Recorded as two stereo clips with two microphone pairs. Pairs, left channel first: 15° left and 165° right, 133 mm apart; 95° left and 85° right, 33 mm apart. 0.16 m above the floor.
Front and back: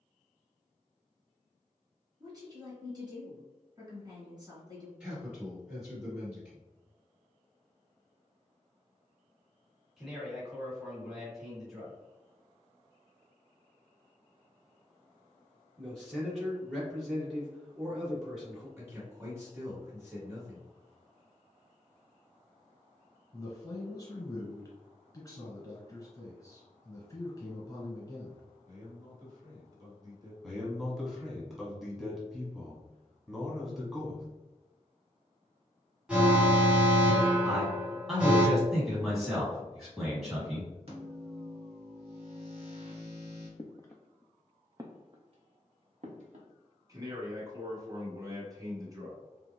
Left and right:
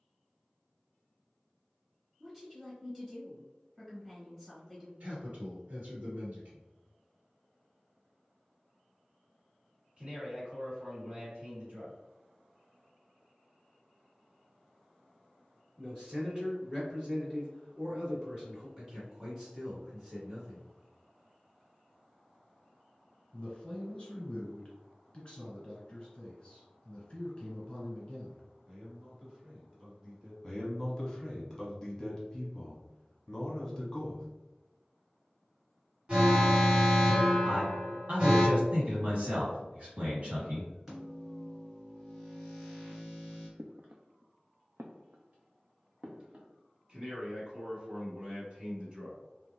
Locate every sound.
2.2 s a woman speaking: 155° right, 1.8 m
5.0 s a man speaking: 95° right, 1.4 m
10.0 s a man speaking: 80° right, 1.7 m
15.8 s a man speaking: 75° right, 1.8 m
18.8 s a man speaking: 125° right, 1.6 m
23.3 s a man speaking: 60° left, 1.4 m
28.7 s a man speaking: 130° right, 1.6 m
30.4 s a man speaking: 110° left, 1.1 m
36.1 s an alarm: 90° right, 1.4 m
37.5 s a man speaking: 80° right, 1.7 m
40.9 s a microwave: 155° right, 1.9 m
43.6 s footsteps: 40° right, 0.7 m; by 46.5 s 140° right, 1.3 m
46.9 s a man speaking: 125° right, 1.2 m